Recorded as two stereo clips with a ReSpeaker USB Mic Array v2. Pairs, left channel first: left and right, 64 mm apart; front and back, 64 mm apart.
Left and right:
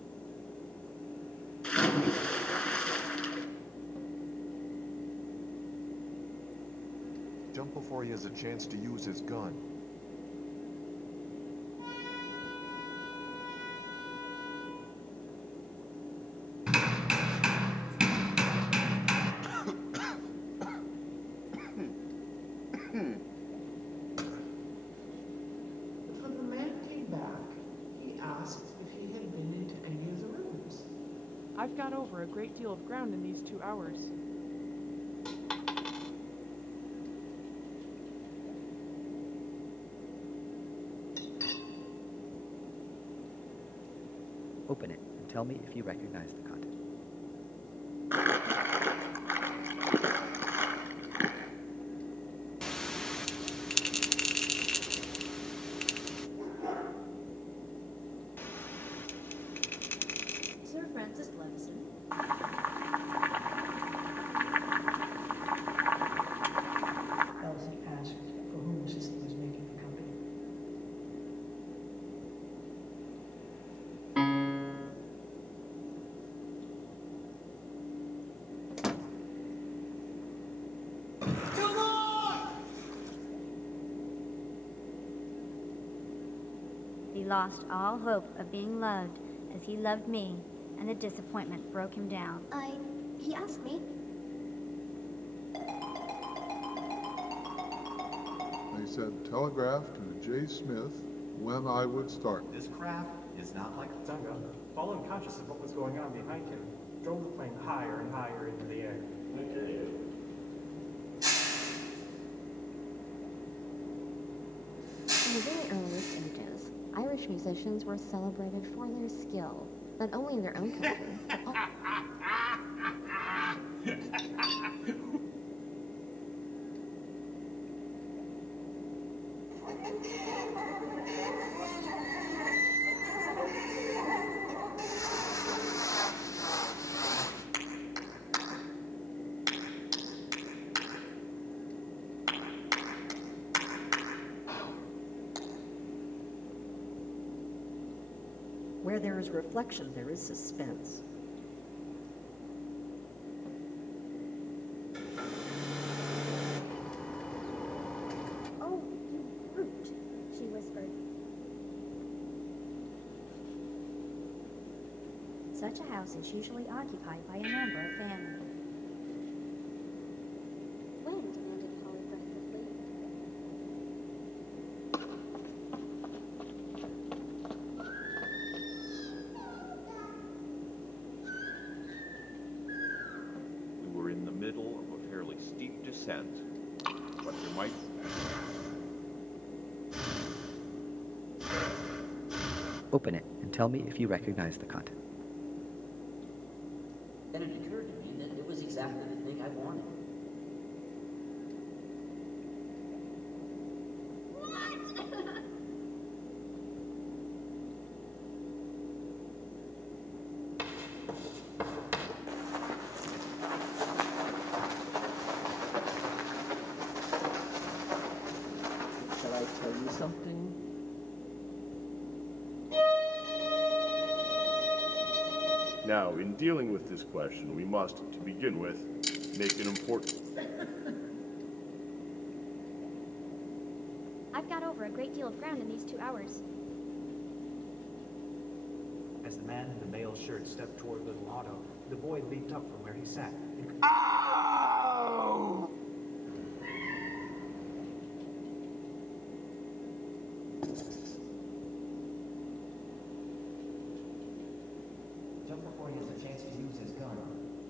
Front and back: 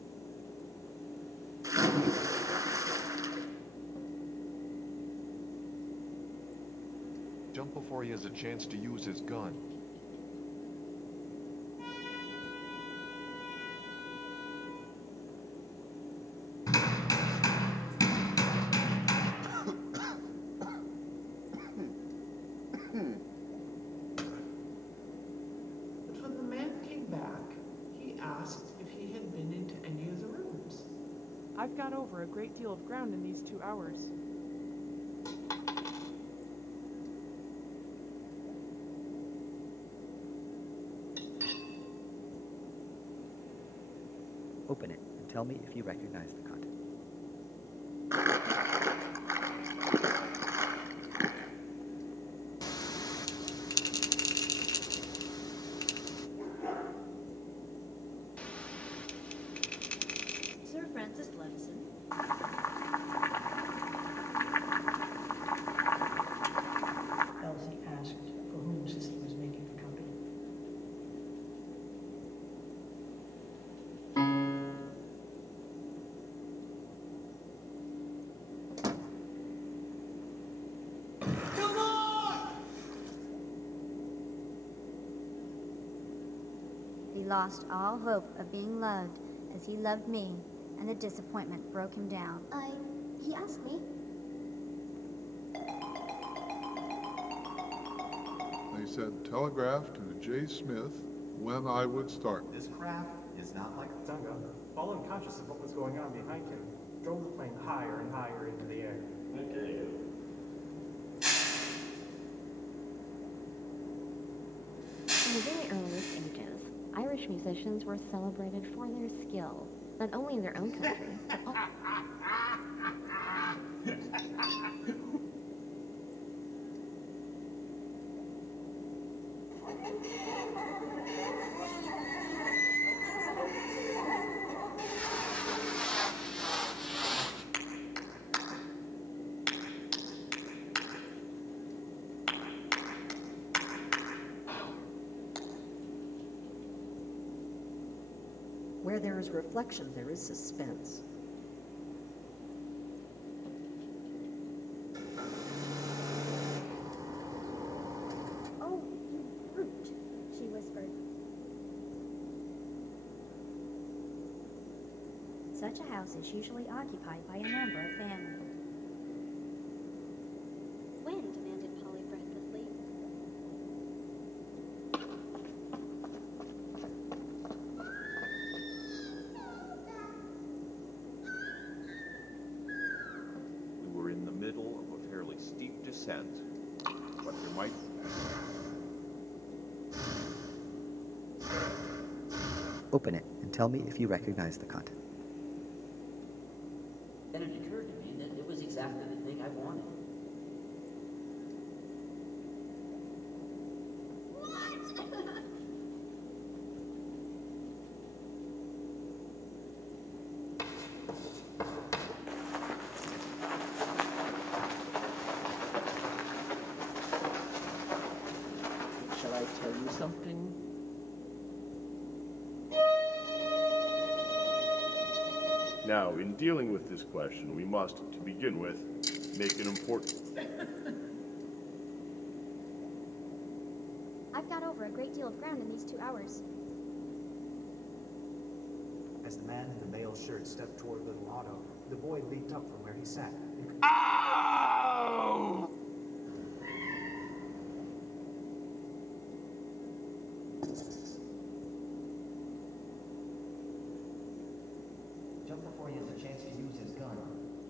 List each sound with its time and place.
1.6 s a splash: 165° left, 3 m
7.5 s a man speaking: 110° right, 0.9 m
11.8 s a trumpet: 90° right, 8 m
16.7 s hammering: 15° right, 4 m
19.4 s a cough: 175° right, 1.0 m
24.2 s a door slam: 85° right, 4.5 m
26.1 s a woman speaking: 85° right, 4.5 m
31.6 s a woman speaking: 140° right, 0.6 m
35.2 s a dropped coin: 15° left, 1.8 m
41.2 s cutlery clinking: 130° left, 3 m
44.7 s a man speaking: 40° left, 0.6 m
48.1 s crumpling: 140° right, 3 m
52.6 s a bell: 10° left, 0.9 m
56.4 s a dog barking: 65° right, 8.5 m
58.4 s a bell: 60° left, 0.9 m
60.6 s a woman speaking: 80° right, 3 m
62.1 s boiling: 35° right, 1.4 m
67.4 s a man speaking: 85° right, 7.5 m
74.2 s a piano: 15° right, 3 m
78.8 s a door slam: 170° right, 1.3 m
81.2 s a shout: 115° right, 5 m
87.1 s a woman speaking: 150° left, 0.7 m
92.5 s a woman speaking: 170° right, 3 m
95.5 s a ringtone: 70° right, 9 m
98.7 s a man speaking: 95° left, 1.0 m
102.5 s a man speaking: 135° right, 7 m
104.0 s a man speaking: 130° right, 6.5 m
109.3 s a rattle: 100° right, 8.5 m
115.2 s a woman speaking: 60° left, 1.3 m
120.5 s laughter: 10° right, 2 m
124.2 s cutlery clinking: 170° left, 1.4 m
129.5 s a squeak: 45° right, 2.5 m
134.8 s footsteps: 65° left, 3 m; by 137.4 s 95° left, 2 m
137.5 s a clap: 75° right, 6.5 m
144.5 s whispering: 50° left, 1.8 m
148.8 s a man speaking: 40° left, 1.7 m
154.9 s a hair dryer: 165° right, 7 m
156.7 s a bird: 170° left, 4 m
158.6 s a woman speaking: 45° left, 1.0 m
165.5 s a woman speaking: 50° right, 1.5 m
167.4 s a bell: 20° right, 3 m
171.0 s a woman speaking: 100° left, 3 m
174.9 s running footsteps: 60° left, 2.5 m; by 178.6 s 10° right, 3 m
177.8 s singing: 85° right, 6 m
183.8 s a man speaking: 35° left, 1.4 m
186.8 s breathing: 170° right, 1.5 m
192.9 s a man speaking: 150° right, 0.5 m
197.3 s a man speaking: 50° right, 6.5 m
204.3 s laughter: 25° left, 2.5 m
210.6 s writing: 40° right, 4.5 m
212.3 s running footsteps: 100° right, 4.5 m; by 220.0 s 50° right, 10 m
219.0 s a woman speaking: 95° left, 1.3 m
222.7 s a violin: 135° right, 7.5 m
225.8 s a man speaking: 45° right, 1.2 m
229.0 s keys jangling: 10° left, 3 m
230.3 s a giggle: 90° right, 4 m
234.3 s a woman speaking: 20° right, 1.1 m
239.2 s a man speaking: 155° right, 4 m
243.8 s a scream: 80° right, 0.6 m
246.3 s a cat meowing: 135° right, 6.5 m
250.6 s writing: 165° left, 4 m
255.4 s a man speaking: 110° right, 6 m